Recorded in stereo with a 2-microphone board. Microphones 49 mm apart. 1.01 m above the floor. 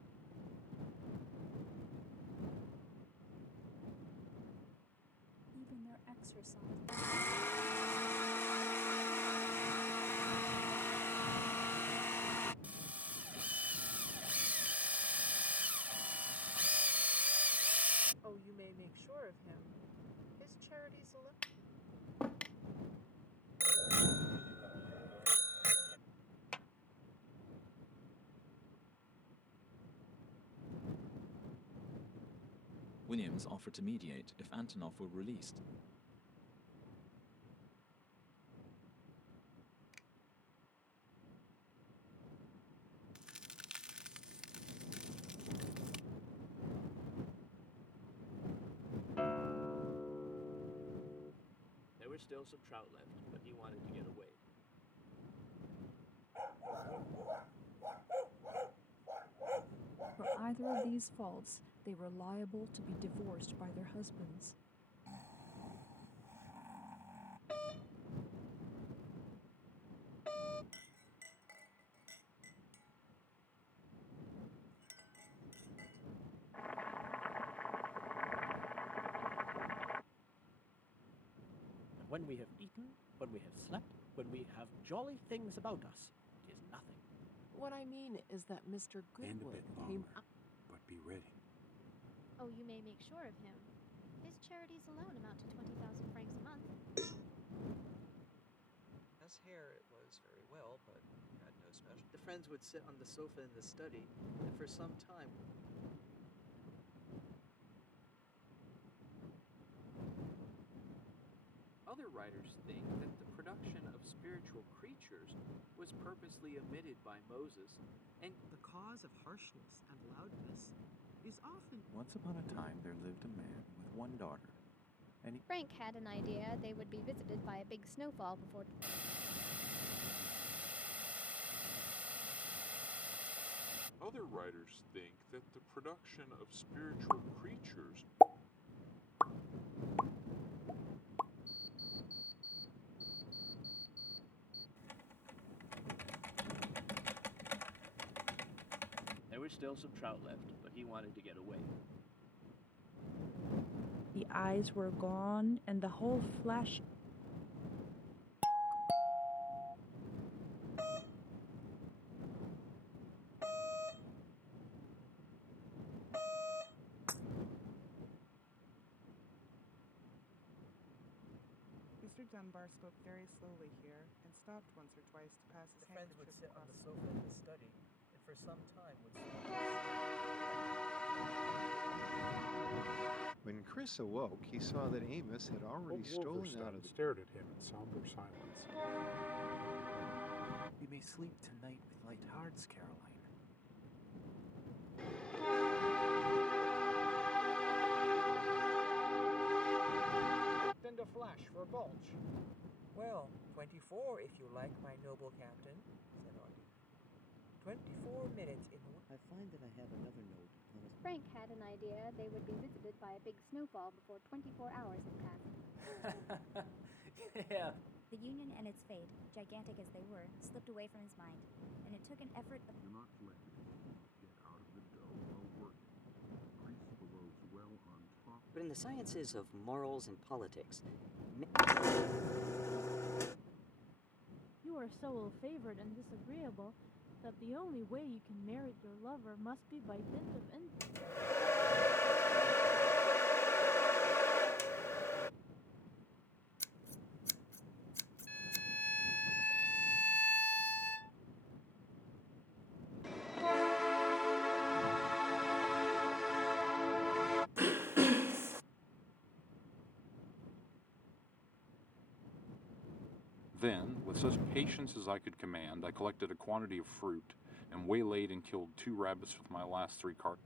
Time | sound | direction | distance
5.5 | a woman speaking | 70° right (ahead or behind) | ?
6.9 | a blender | 55° left (ahead or behind) | ?
12.6 | a drill | 35° right (ahead or behind) | ?
18.2 | a woman speaking | 75° right (ahead or behind) | ?
21.4 | tapping | 25° left (ahead or behind) | ?
23.6 | a bicycle bell | 50° right (ahead or behind) | ?
26.5 | a clap | 20° left (ahead or behind) | ?
33.1 | a man speaking | centre (ahead or behind) | ?
39.9 | a finger snap | 5° right (ahead or behind) | ?
43.1 | a crack | 15° right (ahead or behind) | ?
49.2 | a guitar | 25° left (ahead or behind) | ?
52.0 | a man speaking | 10° left (ahead or behind) | ?
56.4 | a dog barking | 70° right (ahead or behind) | ?
60.2 | a woman speaking | 40° left (ahead or behind) | ?
65.1 | snoring | 65° right (ahead or behind) | ?
67.5 | a doorbell | 25° left (ahead or behind) | ?
70.7 | a clink | 60° right (ahead or behind) | ?
76.5 | boiling | 30° left (ahead or behind) | ?
82.0 | a man speaking | 40° right (ahead or behind) | ?
87.5 | a woman speaking | 45° left (ahead or behind) | ?
89.2 | a man speaking | 65° right (ahead or behind) | ?
92.4 | a woman speaking | 25° left (ahead or behind) | ?
97.0 | a cowbell | 70° right (ahead or behind) | ?
99.2 | a man speaking | 20° right (ahead or behind) | ?
102.1 | a man speaking | 10° right (ahead or behind) | ?
111.9 | a man speaking | 35° right (ahead or behind) | ?
118.5 | a woman speaking | 55° right (ahead or behind) | ?
121.9 | a man speaking | 50° left (ahead or behind) | ?
125.5 | a woman speaking | 10° left (ahead or behind) | ?
128.8 | a hiss | 30° right (ahead or behind) | ?
134.0 | a man speaking | 20° left (ahead or behind) | ?
137.1 | a pop | 40° left (ahead or behind) | ?
141.5 | an alarm clock | 30° right (ahead or behind) | ?
144.8 | typing on a keyboard | 50° left (ahead or behind) | ?
149.3 | a man speaking | 25° right (ahead or behind) | ?
154.2 | a woman speaking | 35° left (ahead or behind) | ?
158.4 | a doorbell | 35° right (ahead or behind) | ?
160.8 | a doorbell | 70° right (ahead or behind) | ?
167.1 | breaking glass | 50° right (ahead or behind) | ?
172.0 | a woman speaking | 35° right (ahead or behind) | ?
175.8 | a man speaking | 50° right (ahead or behind) | ?
179.2 | a bell | 20° left (ahead or behind) | ?
183.4 | a man speaking | 20° left (ahead or behind) | ?
185.9 | a man speaking | 45° left (ahead or behind) | ?
188.3 | a bell | 40° right (ahead or behind) | ?
190.8 | a man speaking | 65° left (ahead or behind) | ?
195.0 | a bell | 20° left (ahead or behind) | ?
200.8 | a man speaking | 10° right (ahead or behind) | ?
202.9 | a woman speaking | 50° right (ahead or behind) | ?
209.1 | a man speaking | 60° right (ahead or behind) | ?
211.0 | a woman speaking | 35° left (ahead or behind) | ?
215.8 | laughter | 60° right (ahead or behind) | ?
218.1 | a woman speaking | 50° left (ahead or behind) | ?
222.8 | a man speaking | 45° right (ahead or behind) | ?
228.5 | a man speaking | 15° left (ahead or behind) | ?
231.6 | a drill | 70° left (ahead or behind) | ?
234.6 | a woman speaking | 35° left (ahead or behind) | ?
240.8 | a hair dryer | 65° left (ahead or behind) | ?
246.6 | scissors | 65° left (ahead or behind) | ?
248.3 | a violin | 40° left (ahead or behind) | ?
253.0 | a bell | 5° right (ahead or behind) | ?
257.6 | throat clearing | 55° right (ahead or behind) | ?
263.5 | a man speaking | 35° right (ahead or behind) | ?